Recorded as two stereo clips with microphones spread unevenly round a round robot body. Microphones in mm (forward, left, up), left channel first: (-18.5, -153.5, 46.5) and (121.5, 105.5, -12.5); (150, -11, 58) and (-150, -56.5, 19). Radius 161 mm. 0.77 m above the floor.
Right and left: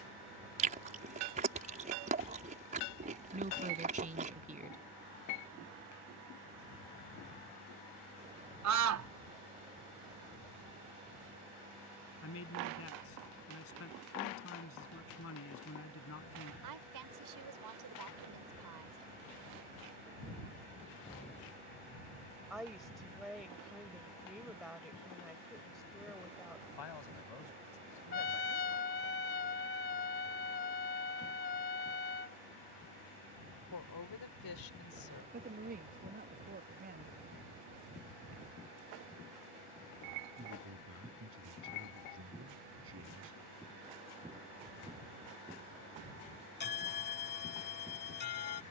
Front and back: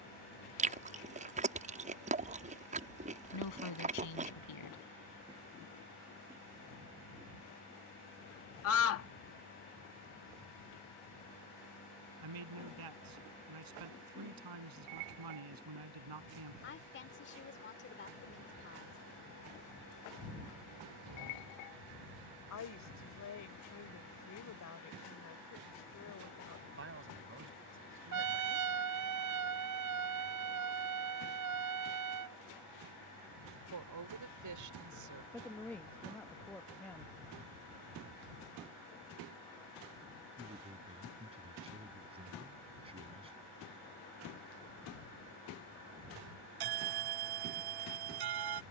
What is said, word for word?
No further change appeared. Ah! I made no bets, but I spent three times as much money as when I did not gamble. I fancy she was wanting back Ethan's pals. I used to lay and drink and dream about it when I couldn't stir without files in the rose business. You had my pour over the fish and serve. Look at Marie. We're not the four for him. You will go back into that terrible den of yours.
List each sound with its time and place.
0.6 s chewing: 125° left
3.3 s a woman speaking: 5° right
8.6 s a scream: 55° left
12.2 s a man speaking: 170° right
16.6 s a woman speaking: 65° left
20.7 s a cupboard door: 170° left
22.5 s a woman speaking: 25° right
26.8 s a man speaking: 120° right
28.1 s a trumpet: 175° right
33.7 s a woman speaking: 150° right
35.3 s a woman speaking: 100° left
40.4 s a man speaking: 115° left
46.6 s a bell: straight behind